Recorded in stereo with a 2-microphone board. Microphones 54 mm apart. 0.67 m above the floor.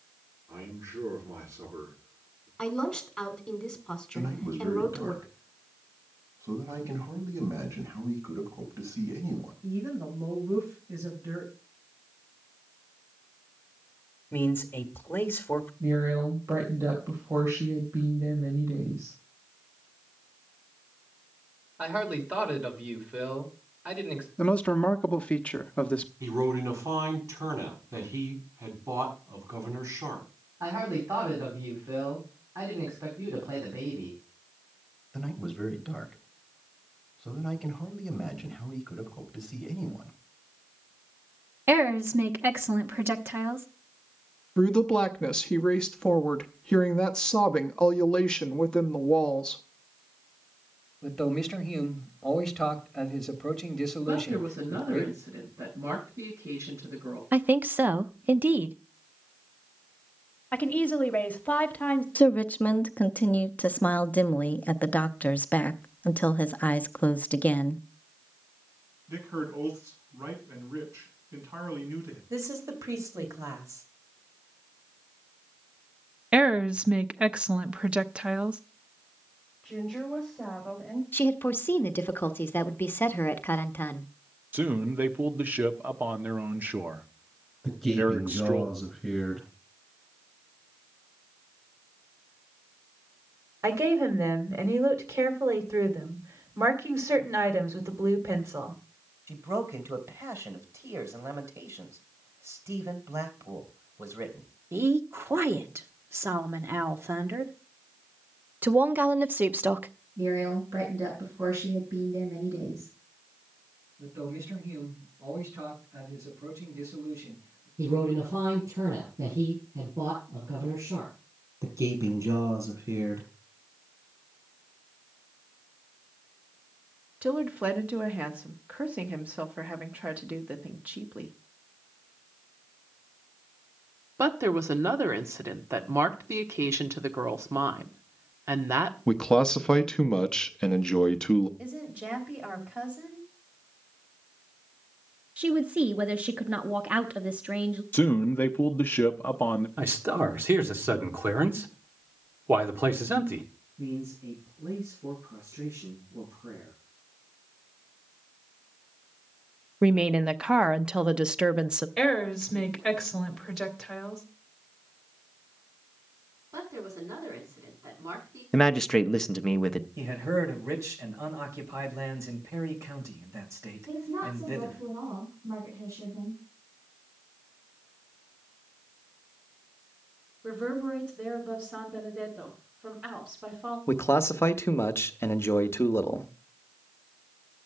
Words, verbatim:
I lunched out in this The posture night was and very rode to dark, work. so that I can hardly imagine how he could have hoped to see anyone. Even the low roof is of dirt. Means a place for Muriel brightened up before she had been there many days. I hardly thought it of you, Phil. I didn't ex- The most remarkable feature of this He rode in a fine turnout that he had bought of Governor Sharp. I hardly thought it of you, Phil. I didn't expect you to play the baby. The night was very dark, so that I can hardly imagine how he could have hoped to see anyone. Arrows make excellent projectiles. Through the blackness he raced forward, hearing that sobbing ululation within the walls. But though Mister Hume always talked of his approaching But dissolution, there was another great- incident that marked the occasion to the girl. I think so, indeed. I can easily raise five times. Sir Richmond continued to smile dimly at the doctor's back until his eyes closed again. Dick heard oaths ripe and rich, entirely new to him. This is the priestly class. Arrows make excellent projectiles. Ginger was saddled and She had foreseen the difficulties that would beset her at Carentan. Soon they pulled the ship up on their own shore. The gaping Eric jaws strolled. appeared. I gave him them, and he looked carefully through them, marking certain items with a blue pencil. She broke into a passion of tears and lamentations. Stephen Blackpool was written. Be quiet, Solomon Owl thundered. To one gallon of soup stock. Muriel brightened up before she had been there many days. But though Mister Hume always talked of his approaching dissolution, He rode in a fine turnout that he had bought of Governor Sharp. The gaping jaws appeared. Dillard fled into a hansom, cursing himself for having tried to do the thing cheaply. But there was another incident that marked the occasion to the girl's mind, and that We classify too much and enjoy too. Isn't Jampy our cousin? She would see whether she could not walk out of the strange. Soon they pulled the ship up on. My stars, here's a sudden clearance. Why, the place is empty. Means a place for prostration or prayer. Remain in the car until the disturbance of. Arrows make excellent projectiles. But there was another incident that marked the. The magistrate listened to me with it. He had heard of rich and unoccupied lands in Perry County of that state. It is not and so thither. dreadful at all, Margaret has assured him. Reverberates there above San Benedetto, from Alps by fall. We classify too much and enjoy too little.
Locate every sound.
0.5 s a man speaking: 80° right, 10 m
2.6 s a woman speaking: 5° left (ahead or behind), 2.5 m
4.1 s a man speaking: 75° right (ahead or behind), 4.5 m
9.6 s a woman speaking: 70° right (ahead or behind), 5 m
14.3 s a man speaking: 30° left (ahead or behind), 1.3 m
15.8 s a woman speaking: 65° right (ahead or behind), 3 m
21.8 s a man speaking: 25° right (ahead or behind), 2.5 m
24.4 s a man speaking: 25° left (ahead or behind), 0.8 m
26.2 s a man speaking: 80° right, 5 m
30.6 s a man speaking: 80° right, 5 m
35.1 s a man speaking: 10° right (ahead or behind), 3 m
41.7 s a woman speaking: 45° right (ahead or behind), 1.1 m
44.6 s a woman speaking: 15° left (ahead or behind), 0.9 m
51.0 s a man speaking: 5° left (ahead or behind), 1.2 m
54.1 s a woman speaking: 75° right (ahead or behind), 10 m
57.3 s a woman speaking: 35° right (ahead or behind), 0.6 m
60.5 s a woman speaking: 30° left (ahead or behind), 1.2 m
62.1 s a woman speaking: 30° left (ahead or behind), 0.5 m
69.1 s a man speaking: 65° right (ahead or behind), 6.5 m
72.3 s a woman speaking: 80° right, 3 m
76.3 s a woman speaking: 20° right (ahead or behind), 0.7 m
79.6 s a woman speaking: 5° right (ahead or behind), 3 m
81.1 s a woman speaking: 40° left (ahead or behind), 0.9 m
84.5 s a man speaking: 35° right (ahead or behind), 1.0 m
87.6 s a man speaking: 5° right (ahead or behind), 4 m
93.6 s a woman speaking: 70° right (ahead or behind), 2.5 m
99.3 s a man speaking: 60° right (ahead or behind), 2.5 m
104.7 s a woman speaking: 50° right (ahead or behind), 1.1 m
108.6 s a woman speaking: 35° right (ahead or behind), 0.6 m
110.2 s a woman speaking: 75° right (ahead or behind), 6 m
114.0 s a man speaking: 70° right (ahead or behind), 8 m
117.8 s a man speaking: 70° right (ahead or behind), 7 m
121.6 s a man speaking: 70° right (ahead or behind), 5.5 m
127.2 s a woman speaking: 30° right (ahead or behind), 1.3 m
134.2 s a woman speaking: 55° right (ahead or behind), 1.1 m
139.1 s a man speaking: 15° left (ahead or behind), 0.7 m
141.6 s a woman speaking: 25° right (ahead or behind), 3 m
145.4 s a woman speaking: 25° right (ahead or behind), 0.8 m
147.9 s a man speaking: 35° left (ahead or behind), 0.6 m
149.8 s a man speaking: 45° right (ahead or behind), 1.4 m
153.8 s a man speaking: 65° right (ahead or behind), 6 m
159.8 s a woman speaking: 15° right (ahead or behind), 0.6 m
162.0 s a woman speaking: 5° right (ahead or behind), 2.5 m
166.5 s a woman speaking: 80° right, 7 m
168.5 s a man speaking: 10° left (ahead or behind), 0.6 m
170.0 s a man speaking: 60° right (ahead or behind), 3.5 m
173.9 s a woman speaking: 75° right (ahead or behind), 7 m
180.4 s a woman speaking: 25° right (ahead or behind), 6 m
183.9 s a man speaking: 50° left (ahead or behind), 0.8 m